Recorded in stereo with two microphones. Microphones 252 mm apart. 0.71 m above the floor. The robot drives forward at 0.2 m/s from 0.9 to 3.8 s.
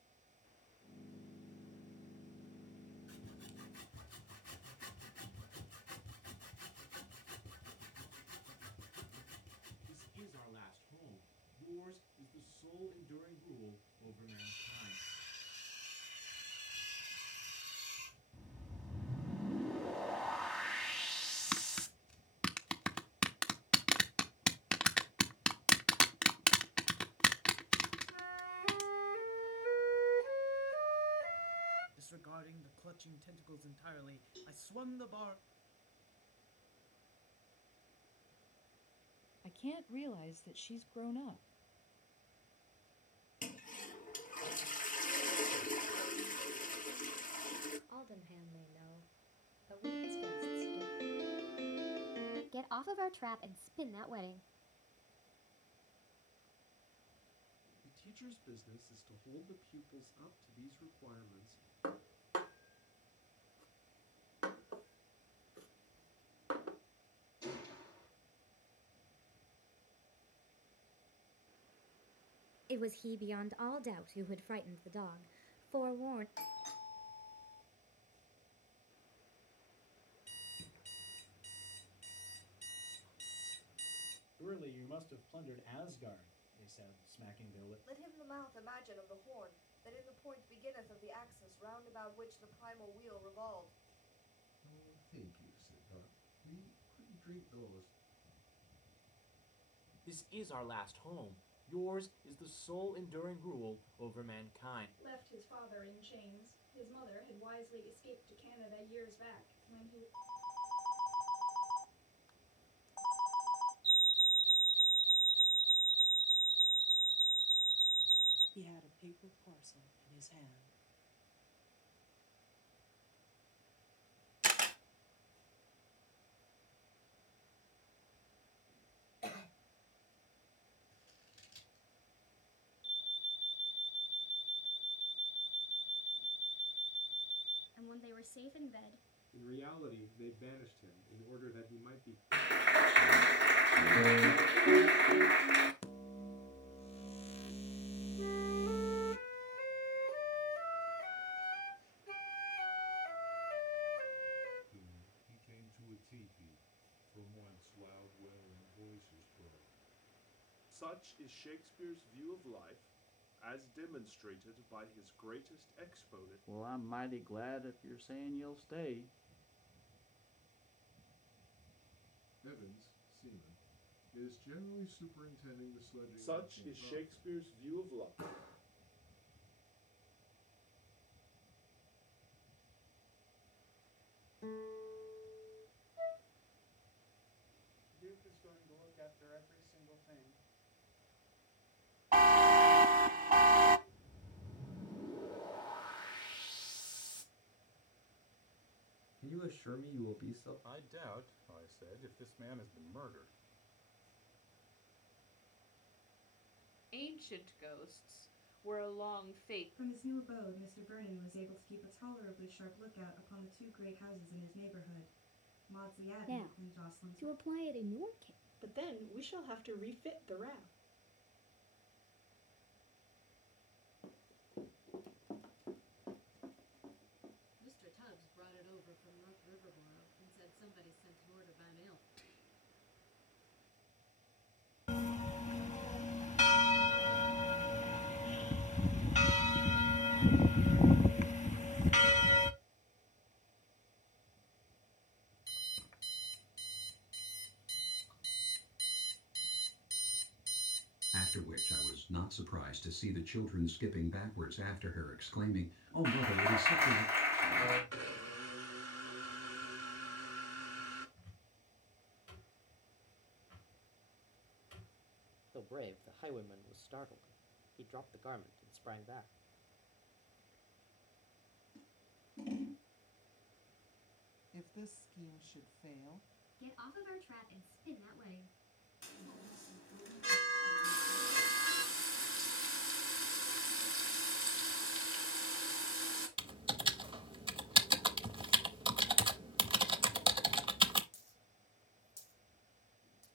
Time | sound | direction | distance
3.1 | sawing | 70° left (ahead or behind) | 1.8 m
9.9 | a man speaking | 60° left (ahead or behind) | 5.5 m
14.3 | cutlery clinking | 30° right (ahead or behind) | 2.5 m
18.3 | a whoosh | 5° left (ahead or behind) | 1.2 m
21.5 | tapping | 5° left (ahead or behind) | 0.7 m
28.1 | a flute | 40° right (ahead or behind) | 0.6 m
32.0 | a man speaking | 55° right (ahead or behind) | 0.9 m
34.4 | a cowbell | 20° left (ahead or behind) | 2.5 m
39.4 | a woman speaking | 25° left (ahead or behind) | 0.5 m
43.4 | a toilet flushing | 35° left (ahead or behind) | 0.5 m
47.9 | a woman speaking | 40° right (ahead or behind) | 1.4 m
49.8 | a piano | 15° right (ahead or behind) | 1.8 m
52.5 | a woman speaking | 15° right (ahead or behind) | 0.5 m
57.8 | a man speaking | 60° left (ahead or behind) | 2.0 m
61.8 | dishes clattering | 65° right (ahead or behind) | 1.1 m
67.4 | a gunshot | 15° left (ahead or behind) | 4 m
72.7 | a woman speaking | 40° right (ahead or behind) | 0.5 m
76.4 | a doorbell | 50° left (ahead or behind) | 2.0 m
80.3 | an alarm clock | 85° left | 3 m
84.4 | a man speaking | 30° left (ahead or behind) | 2 m
87.9 | a woman speaking | 15° left (ahead or behind) | 3 m
94.6 | a man speaking | 70° left (ahead or behind) | 2.5 m
100.1 | a man speaking | 20° left (ahead or behind) | 1.2 m
105.0 | a woman speaking | 65° left (ahead or behind) | 5 m
110.1 | a phone ringing | 15° left (ahead or behind) | 0.6 m
113.8 | a fire alarm | 65° left (ahead or behind) | 5 m
118.5 | a woman speaking | 30° left (ahead or behind) | 1.3 m
124.4 | a camera shutter | 35° right (ahead or behind) | 1.0 m
129.2 | a cough | 40° left (ahead or behind) | 4.5 m
130.9 | scissors | 70° left (ahead or behind) | 3 m
132.8 | an alarm | 75° left (ahead or behind) | 3.5 m
137.7 | a woman speaking | 55° left (ahead or behind) | 1.0 m
139.3 | a man speaking | 55° left (ahead or behind) | 1.6 m
142.3 | a clap | 45° right (ahead or behind) | 1.0 m
145.8 | a microwave | 25° left (ahead or behind) | 0.6 m
148.2 | a flute | 40° left (ahead or behind) | 1.1 m
154.7 | a man speaking | 40° right (ahead or behind) | 2.5 m
160.7 | a man speaking | centre (ahead or behind) | 1.5 m
166.5 | a man speaking | 5° left (ahead or behind) | 0.6 m
172.4 | a man speaking | 80° left | 5.5 m
176.2 | a man speaking | 25° right (ahead or behind) | 1.8 m
178.2 | a clap | 80° left | 5 m
184.4 | a guitar | 40° left (ahead or behind) | 0.7 m
186.0 | a flute | 20° right (ahead or behind) | 2 m
187.9 | a man speaking | 10° left (ahead or behind) | 3.5 m
192.1 | a buzzer | 35° right (ahead or behind) | 0.5 m
193.9 | a whoosh | 15° left (ahead or behind) | 1.4 m
199.2 | a man speaking | 70° left (ahead or behind) | 2 m
200.6 | a man speaking | 15° right (ahead or behind) | 1.1 m
206.9 | a woman speaking | 35° left (ahead or behind) | 1.4 m
209.8 | a woman speaking | 80° left | 4 m
216.3 | a woman speaking | 30° right (ahead or behind) | 0.7 m
218.6 | a woman speaking | 25° right (ahead or behind) | 2.5 m
224.0 | running footsteps | 55° left (ahead or behind) | 1.1 m
227.6 | a woman speaking | 80° left | 5 m
232.2 | whispering | 5° left (ahead or behind) | 0.7 m
234.9 | a bell | 30° left (ahead or behind) | 0.5 m
245.5 | an alarm clock | 15° left (ahead or behind) | 1.3 m
251.1 | a man speaking | 70° left (ahead or behind) | 2.5 m
256.0 | a clap | 10° right (ahead or behind) | 3.5 m
257.9 | a blender | 80° right | 1.5 m
261.2 | a cupboard door | 65° left (ahead or behind) | 4.5 m
265.5 | a man speaking | 20° right (ahead or behind) | 0.8 m
271.8 | scissors | 15° left (ahead or behind) | 3 m
274.5 | a woman speaking | 30° left (ahead or behind) | 0.9 m
276.6 | a woman speaking | 80° left | 4.5 m
279.0 | a chime | 50° left (ahead or behind) | 2 m
280.8 | frying | 60° right (ahead or behind) | 2.0 m
286.4 | typing on a keyboard | 20° right (ahead or behind) | 0.6 m
291.1 | a dropped coin | 80° left | 5.5 m